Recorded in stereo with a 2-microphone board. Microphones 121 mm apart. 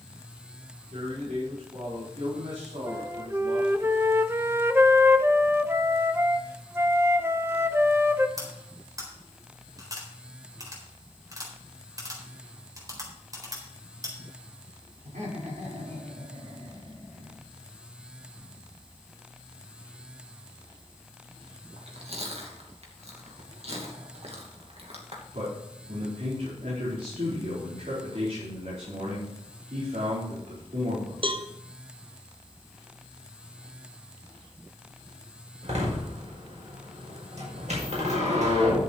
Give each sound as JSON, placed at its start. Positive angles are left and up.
{"t": 0.9, "sound": "a man speaking", "side_deg": -80, "distance_m": 5.0}
{"t": 2.9, "sound": "a flute", "side_deg": -20, "distance_m": 0.8}
{"t": 8.4, "sound": "cutlery clinking", "side_deg": -30, "distance_m": 4.0}
{"t": 15.0, "sound": "laughter", "side_deg": -75, "distance_m": 6.0}
{"t": 21.8, "sound": "chewing", "side_deg": -60, "distance_m": 2.5}
{"t": 25.3, "sound": "a man speaking", "side_deg": -70, "distance_m": 5.0}
{"t": 31.2, "sound": "a cowbell", "side_deg": -45, "distance_m": 1.0}
{"t": 35.6, "sound": "a door slam", "side_deg": -70, "distance_m": 5.5}